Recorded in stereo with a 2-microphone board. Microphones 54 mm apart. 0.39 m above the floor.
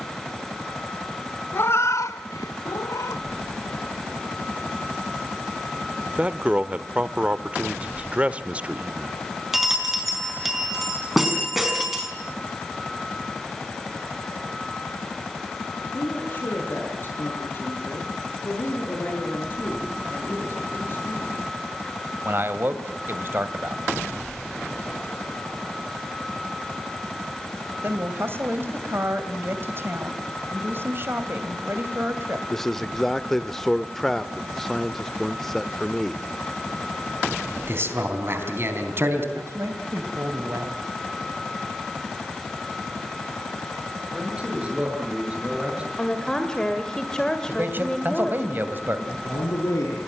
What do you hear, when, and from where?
1.5 s a cat meowing: 45° left (ahead or behind), 1.3 m; by 3.2 s 60° left (ahead or behind), 1.3 m
6.1 s a man speaking: 25° right (ahead or behind), 0.8 m
9.5 s a bell: 5° right (ahead or behind), 4 m
15.9 s a woman speaking: 40° left (ahead or behind), 8 m
22.2 s a man speaking: 40° right (ahead or behind), 1.7 m
27.8 s a woman speaking: 45° right (ahead or behind), 2.5 m
32.5 s a man speaking: 5° left (ahead or behind), 0.8 m
37.6 s a man speaking: 45° right (ahead or behind), 4 m
39.4 s a woman speaking: 60° right (ahead or behind), 2 m
44.1 s a man speaking: 20° right (ahead or behind), 7 m
46.0 s a woman speaking: 10° left (ahead or behind), 1.9 m
47.5 s a man speaking: 40° right (ahead or behind), 2.5 m
49.1 s a man speaking: 80° left, 5 m